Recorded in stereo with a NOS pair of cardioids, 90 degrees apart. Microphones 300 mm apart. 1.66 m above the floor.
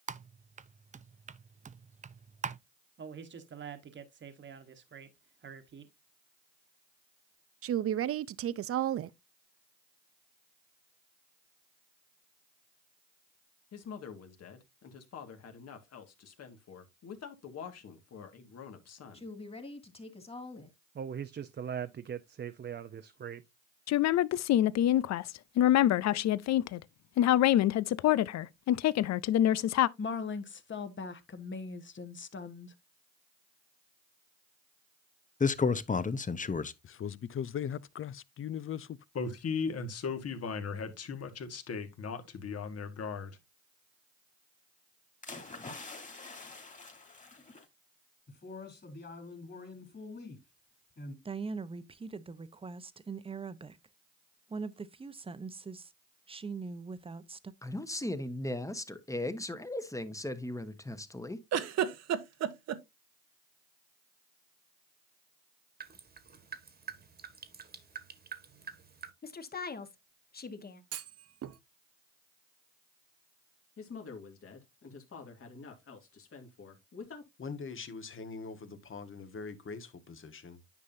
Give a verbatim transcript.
Oh, he's just allowed to get safely out of this scrape. I repeat. She will be ready to take us all in. His mother was dead, and his father had enough else to spend for, without the washing for a grown-up son. She will be ready to take us all in. Oh, he's just allowed to get safely out of this scrape. She remembered the scene at the inquest, and remembered how she had fainted, and how Raymond had supported her, and taken her to the nurse's house. Marlanx fell back, amazed and stunned. This correspondence ensures this was because they had grasped universal... Both he and Sophie Viner had too much at stake not to be on their guard. The forests of the island were in full leaf, and Diana repeated the request in Arabic, one of the few sentences she knew without stuff. I don't see any nest or eggs or anything, said he rather testily. Mister Styles, she began. His mother was dead, and his father had enough else to spend for, without... One day she was hanging over the pond in a very graceful position,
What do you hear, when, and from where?
0.1 s typing on a keyboard: 25° right, 0.7 m
3.0 s a man speaking: 40° right, 1.3 m
7.6 s a woman speaking: 50° right, 0.6 m
13.7 s a woman speaking: 60° left, 1.9 m
19.1 s a woman speaking: 20° left, 2.5 m
20.9 s a man speaking: 35° right, 0.7 m
23.9 s a woman speaking: 65° left, 0.5 m
30.0 s a woman speaking: 45° left, 1.4 m
35.4 s a man speaking: 25° left, 0.9 m
36.8 s a man speaking: 45° left, 0.6 m
39.1 s a man speaking: 55° left, 1.8 m
45.2 s a splash: 25° left, 2.5 m
48.3 s a man speaking: 35° left, 3.5 m
51.2 s a woman speaking: 20° right, 0.9 m
57.6 s a man speaking: 10° left, 1.1 m
61.5 s a giggle: 65° right, 1.1 m
65.8 s dripping: 35° right, 1.5 m
69.2 s a woman speaking: 35° left, 1.5 m
70.9 s a clunk: 60° right, 0.8 m
73.8 s a woman speaking: 50° left, 2.5 m
77.4 s a man speaking: 45° left, 1.5 m